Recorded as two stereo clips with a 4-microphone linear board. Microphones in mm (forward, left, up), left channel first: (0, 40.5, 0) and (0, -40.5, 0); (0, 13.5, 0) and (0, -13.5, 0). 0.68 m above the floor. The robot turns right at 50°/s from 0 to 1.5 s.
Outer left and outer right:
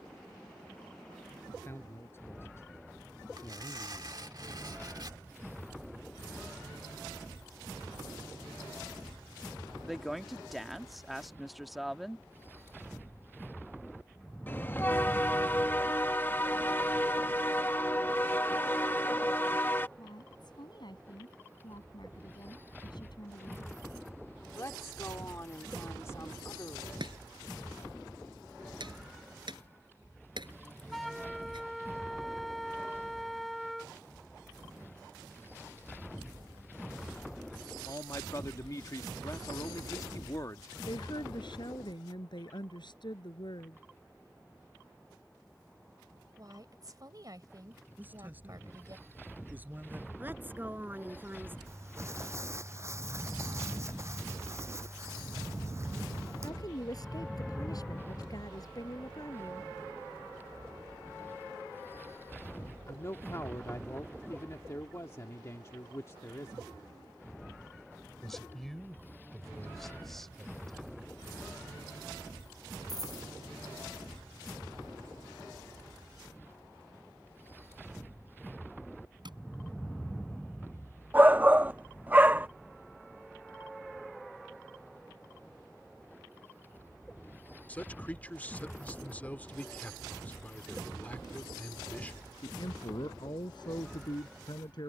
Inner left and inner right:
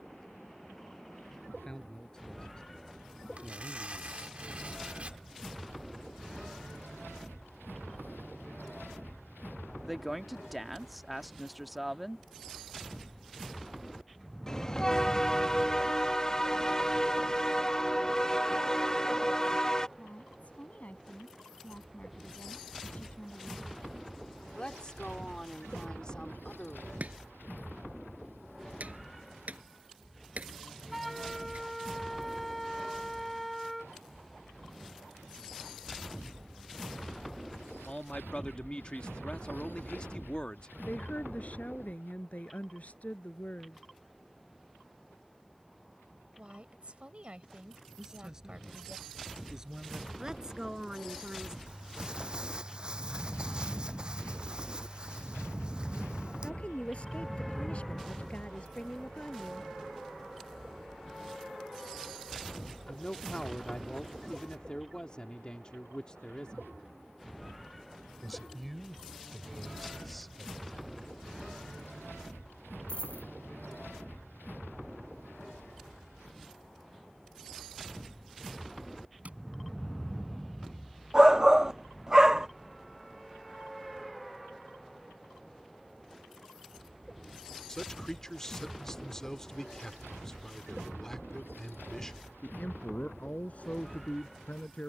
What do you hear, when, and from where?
1.5 s a man speaking: 30° left (ahead or behind)
3.4 s tearing paper: 60° right (ahead or behind)
9.8 s a woman speaking: centre (ahead or behind)
14.5 s a bell: 25° left (ahead or behind)
20.0 s a woman speaking: 75° left (ahead or behind)
24.5 s a woman speaking: 40° left (ahead or behind)
27.0 s chopping: 85° right
30.9 s a flute: centre (ahead or behind)
37.9 s a man speaking: 45° left (ahead or behind)
40.9 s a woman speaking: 75° left (ahead or behind)
46.4 s a woman speaking: 55° right (ahead or behind)
48.0 s a man speaking: 25° right (ahead or behind)
50.2 s a woman speaking: 25° right (ahead or behind)
51.7 s crumpling: 40° right (ahead or behind)
56.4 s a woman speaking: 55° left (ahead or behind)
62.9 s a man speaking: 40° left (ahead or behind)
68.2 s a man speaking: 5° left (ahead or behind)
72.9 s a dropped coin: 55° left (ahead or behind)
79.2 s tapping: 80° right
81.1 s a shout: 25° right (ahead or behind)
87.7 s a man speaking: 20° left (ahead or behind)
92.4 s a man speaking: 70° left (ahead or behind)